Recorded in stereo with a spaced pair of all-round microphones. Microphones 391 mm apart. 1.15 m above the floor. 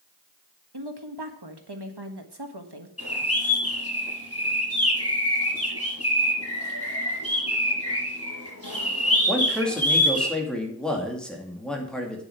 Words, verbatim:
In looking backward, they may find that several things One curse of Negro slavery was, and one part of its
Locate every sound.
0.7 s a woman speaking: 80° right, 1.5 m
3.0 s a bird: 35° left (ahead or behind), 6 m
9.3 s a man speaking: centre (ahead or behind), 2.5 m